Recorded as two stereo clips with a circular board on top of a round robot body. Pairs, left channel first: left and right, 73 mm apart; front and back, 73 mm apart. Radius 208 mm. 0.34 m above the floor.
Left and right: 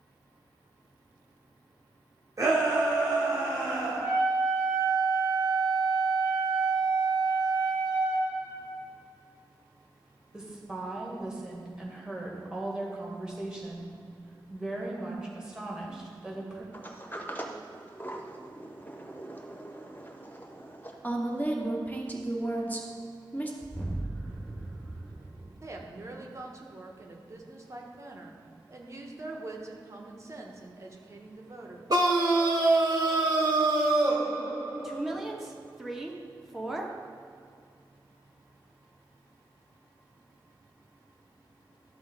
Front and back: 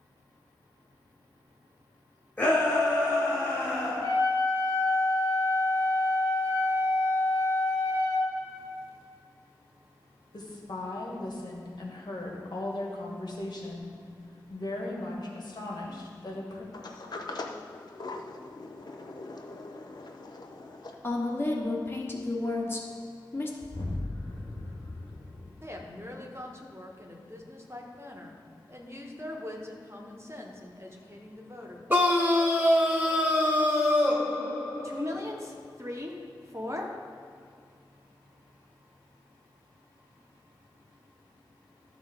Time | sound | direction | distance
2.4 | a shout | 60° right | 2 m
4.0 | a flute | 40° right | 3.5 m
10.3 | a woman speaking | 10° right | 2 m
16.7 | a sliding door | 25° left | 0.8 m
21.0 | a woman speaking | 35° left | 1.7 m
23.6 | an explosion | 5° left | 2 m
25.6 | a woman speaking | 130° right | 1.4 m
31.9 | a scream | 115° right | 2.5 m
34.8 | a woman speaking | 175° right | 1.5 m